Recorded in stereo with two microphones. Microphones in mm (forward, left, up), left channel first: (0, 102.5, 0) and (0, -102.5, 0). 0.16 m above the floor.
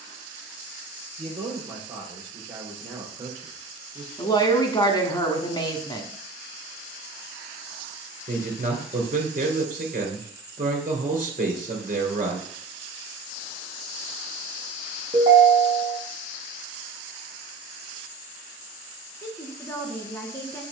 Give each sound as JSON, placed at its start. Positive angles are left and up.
{"t": 1.2, "sound": "a man speaking", "side_deg": -30, "distance_m": 4.0}
{"t": 4.2, "sound": "a woman speaking", "side_deg": 20, "distance_m": 1.1}
{"t": 8.3, "sound": "a man speaking", "side_deg": -40, "distance_m": 2.5}
{"t": 15.1, "sound": "a ringtone", "side_deg": -20, "distance_m": 3.5}
{"t": 19.2, "sound": "a woman speaking", "side_deg": 10, "distance_m": 1.5}